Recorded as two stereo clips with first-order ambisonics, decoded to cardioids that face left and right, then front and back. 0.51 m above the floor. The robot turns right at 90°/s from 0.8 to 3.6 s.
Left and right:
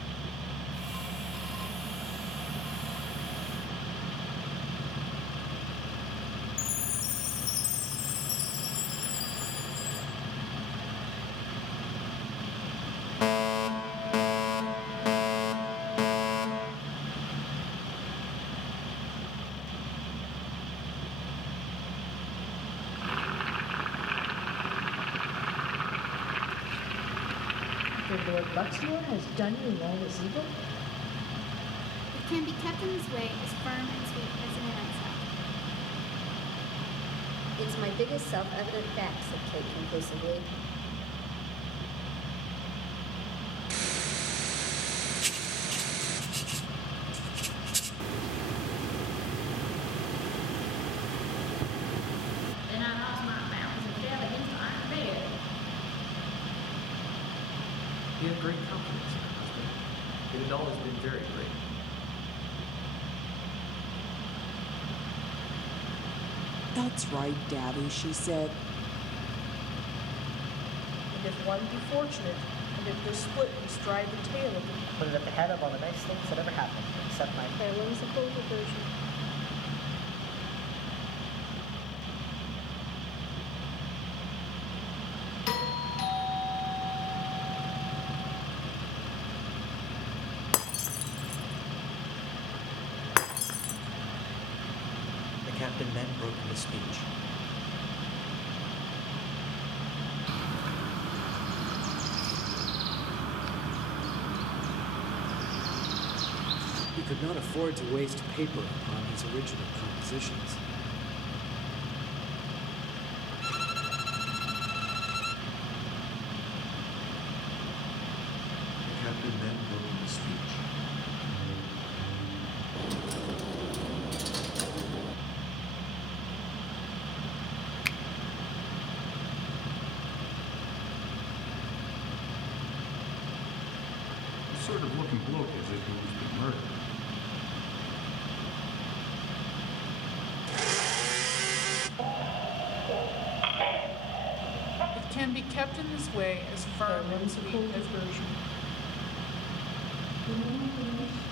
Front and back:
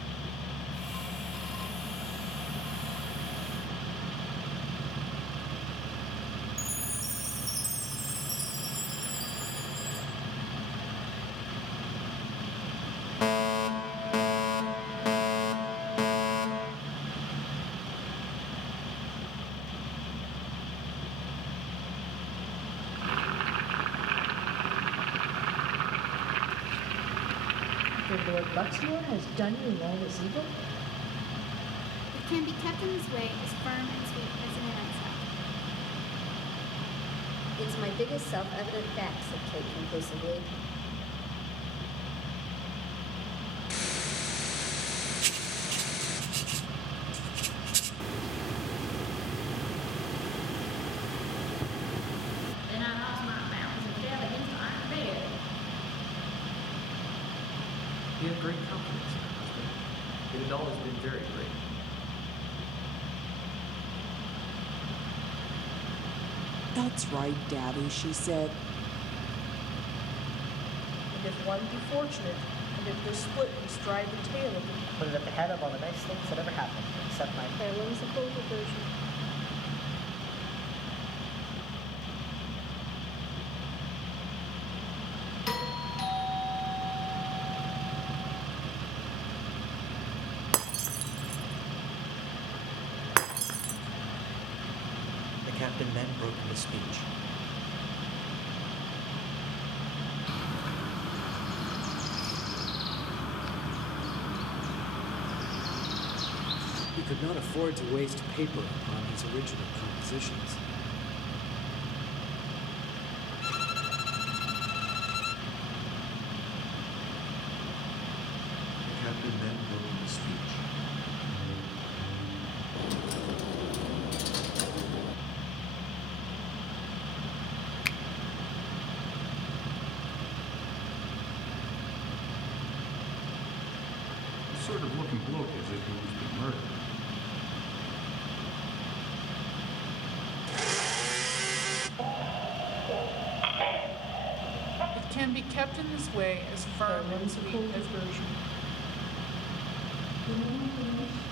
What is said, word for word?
Lord Luxmore has done you all this evil? It can be kept in this way as firm and sweet as an exile. It's my biggest self-evident fact, said Kate conclusively. Then I lost my balance and fell against the iron bed. He had great confidence in her husband. It had always been very great. That's right, Daddy, she said. And if one be fortunate, and if the split we stride the tail of it. Put it at the head of all the nice things that ever happened, except my Carolyn's the closer version. The captain then broke into speech. He could not afford to waste paper upon his original compositions. The captain then broke into speech. Sort of looking bloke as if he was been murdered. It can be kept in this way as firm and sweet as version.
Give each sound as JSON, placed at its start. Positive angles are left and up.
{"t": 6.6, "sound": "a chime", "azimuth_deg": 85, "distance_m": 6.5}
{"t": 13.2, "sound": "a fire alarm", "azimuth_deg": 50, "distance_m": 2.5}
{"t": 22.9, "sound": "boiling", "azimuth_deg": -170, "distance_m": 3.0}
{"t": 27.9, "sound": "a woman speaking", "azimuth_deg": 130, "distance_m": 2.5}
{"t": 32.1, "sound": "a woman speaking", "azimuth_deg": 10, "distance_m": 1.4}
{"t": 37.6, "sound": "a woman speaking", "azimuth_deg": -70, "distance_m": 2.5}
{"t": 43.7, "sound": "a hiss", "azimuth_deg": -60, "distance_m": 4.5}
{"t": 45.2, "sound": "writing", "azimuth_deg": -165, "distance_m": 1.1}
{"t": 48.0, "sound": "a hiss", "azimuth_deg": -100, "distance_m": 0.9}
{"t": 52.6, "sound": "a woman speaking", "azimuth_deg": 50, "distance_m": 7.0}
{"t": 58.2, "sound": "a man speaking", "azimuth_deg": 55, "distance_m": 6.0}
{"t": 66.8, "sound": "a woman speaking", "azimuth_deg": -165, "distance_m": 1.0}
{"t": 71.1, "sound": "a woman speaking", "azimuth_deg": 55, "distance_m": 2.5}
{"t": 74.9, "sound": "a man speaking", "azimuth_deg": -95, "distance_m": 2.5}
{"t": 77.6, "sound": "a woman speaking", "azimuth_deg": 90, "distance_m": 1.6}
{"t": 85.5, "sound": "a doorbell", "azimuth_deg": 60, "distance_m": 6.0}
{"t": 90.5, "sound": "breaking glass", "azimuth_deg": 135, "distance_m": 1.4}
{"t": 95.5, "sound": "a man speaking", "azimuth_deg": 170, "distance_m": 2.0}
{"t": 100.3, "sound": "a bird", "azimuth_deg": -70, "distance_m": 5.0}
{"t": 107.0, "sound": "a man speaking", "azimuth_deg": -25, "distance_m": 1.6}
{"t": 113.4, "sound": "a violin", "azimuth_deg": 10, "distance_m": 0.8}
{"t": 118.9, "sound": "a man speaking", "azimuth_deg": 40, "distance_m": 7.0}
{"t": 121.3, "sound": "a whoosh", "azimuth_deg": -85, "distance_m": 5.0}
{"t": 122.8, "sound": "a dropped coin", "azimuth_deg": -10, "distance_m": 1.3}
{"t": 127.8, "sound": "a finger snap", "azimuth_deg": 5, "distance_m": 0.9}
{"t": 134.5, "sound": "a man speaking", "azimuth_deg": 90, "distance_m": 4.0}
{"t": 140.5, "sound": "a blender", "azimuth_deg": -110, "distance_m": 0.8}
{"t": 142.0, "sound": "a baby crying", "azimuth_deg": -105, "distance_m": 7.5}
{"t": 144.9, "sound": "a woman speaking", "azimuth_deg": 145, "distance_m": 1.9}
{"t": 146.9, "sound": "a woman speaking", "azimuth_deg": 100, "distance_m": 3.5}
{"t": 150.3, "sound": "a woman speaking", "azimuth_deg": -25, "distance_m": 7.5}